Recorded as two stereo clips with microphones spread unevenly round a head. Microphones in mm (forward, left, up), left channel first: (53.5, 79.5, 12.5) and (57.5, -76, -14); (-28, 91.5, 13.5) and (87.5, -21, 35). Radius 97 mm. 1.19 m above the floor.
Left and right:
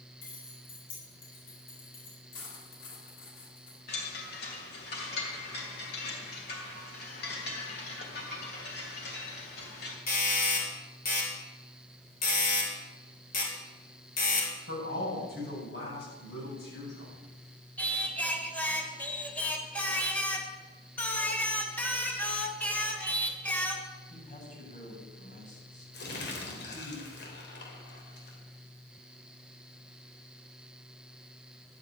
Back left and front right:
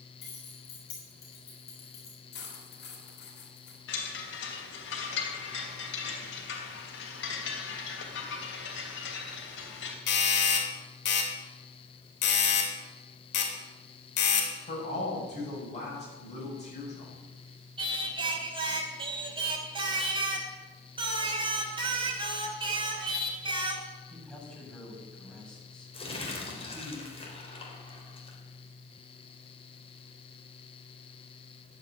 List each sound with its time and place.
0.2 s keys jangling: 110° left, 6 m
2.3 s cutlery clinking: 120° left, 4 m
3.9 s a chime: 125° left, 3 m
10.1 s a doorbell: 145° left, 3 m
14.7 s a man speaking: 90° left, 8 m
17.8 s singing: 15° left, 2.5 m
24.1 s a man speaking: 50° left, 8.5 m
25.9 s crumpling: 80° left, 3.5 m